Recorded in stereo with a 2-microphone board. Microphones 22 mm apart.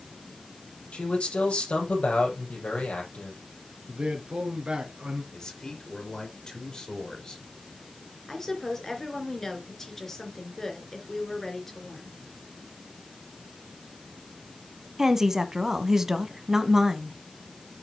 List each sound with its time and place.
0.9 s a man speaking: 75° left (ahead or behind), 5 m
3.9 s a man speaking: 45° right (ahead or behind), 2.5 m
5.3 s a man speaking: 35° left (ahead or behind), 3 m
8.3 s a woman speaking: 20° left (ahead or behind), 3 m
15.0 s a woman speaking: 25° right (ahead or behind), 1.1 m